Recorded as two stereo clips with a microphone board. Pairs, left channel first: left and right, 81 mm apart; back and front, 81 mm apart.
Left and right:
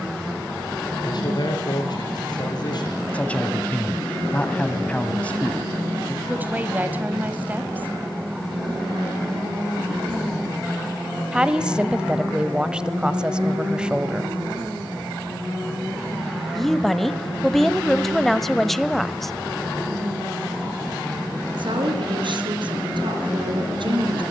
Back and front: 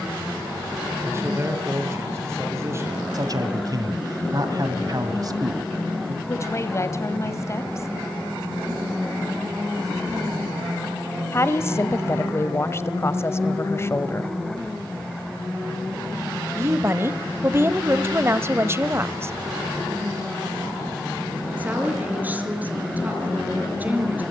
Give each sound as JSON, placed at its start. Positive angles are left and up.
{"t": 1.0, "sound": "a man speaking", "azimuth_deg": 55, "distance_m": 5.5}
{"t": 3.1, "sound": "a man speaking", "azimuth_deg": 20, "distance_m": 2.0}
{"t": 6.2, "sound": "a woman speaking", "azimuth_deg": -150, "distance_m": 1.6}
{"t": 11.3, "sound": "a woman speaking", "azimuth_deg": -160, "distance_m": 1.0}
{"t": 16.6, "sound": "a woman speaking", "azimuth_deg": 5, "distance_m": 1.0}
{"t": 21.6, "sound": "a woman speaking", "azimuth_deg": -70, "distance_m": 4.0}